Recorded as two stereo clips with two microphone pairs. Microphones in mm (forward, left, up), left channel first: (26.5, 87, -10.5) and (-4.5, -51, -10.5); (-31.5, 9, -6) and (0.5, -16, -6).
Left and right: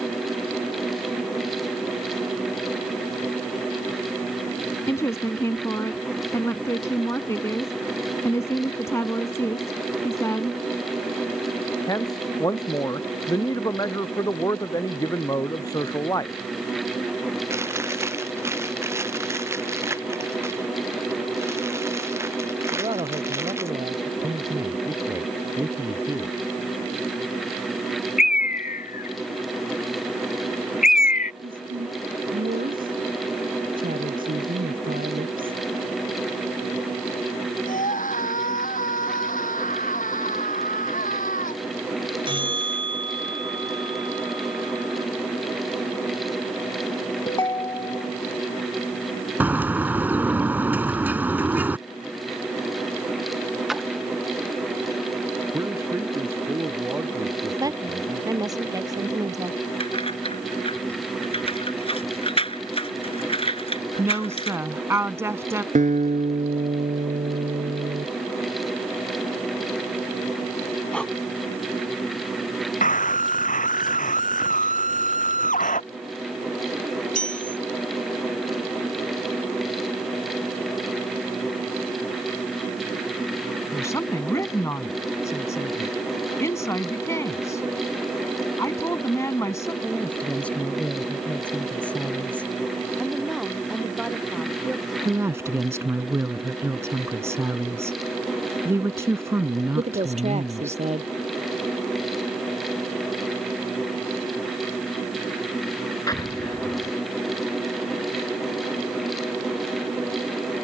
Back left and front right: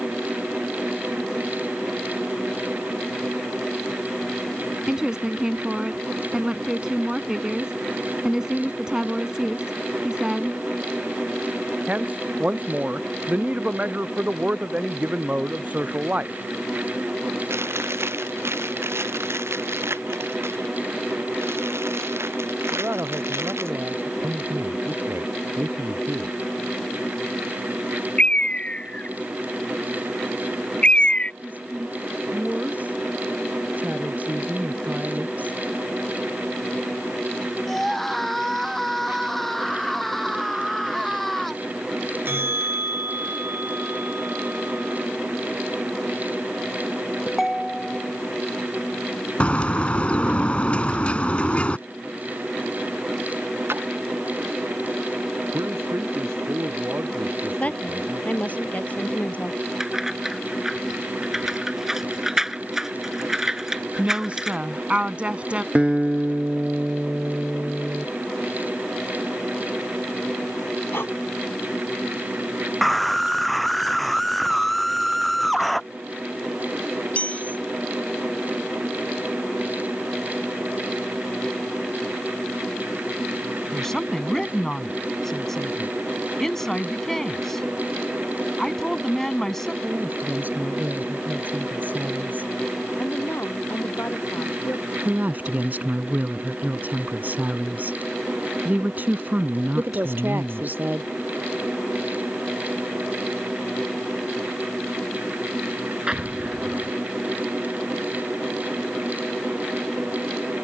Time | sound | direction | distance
4.9 | a woman speaking | 25° left | ?
11.9 | a man speaking | 15° left | ?
17.5 | chewing | 30° right | ?
22.7 | a man speaking | 50° right | ?
24.2 | a man speaking | 30° right | ?
28.2 | a bird | 85° left | ?
31.4 | a woman speaking | 90° right | ?
37.7 | a scream | 55° left | ?
42.2 | a bell | 55° right | ?
47.3 | a ringtone | 55° left | ?
49.4 | a bird | 175° right | ?
53.7 | a splash | 15° right | ?
55.5 | a man speaking | 30° right | ?
57.6 | a woman speaking | 165° right | ?
59.8 | keys jangling | 40° left | ?
64.0 | a woman speaking | 50° right | ?
65.8 | a guitar | 95° right | ?
70.9 | breathing | 160° left | ?
72.8 | a scream | 50° left | ?
77.2 | a chime | 85° left | ?
83.7 | a woman speaking | 80° left | ?
89.8 | a woman speaking | 5° right | ?
93.0 | a woman speaking | 165° left | ?
95.0 | a woman speaking | 40° right | ?
99.8 | a woman speaking | 65° right | ?
106.1 | an explosion | 20° left | ?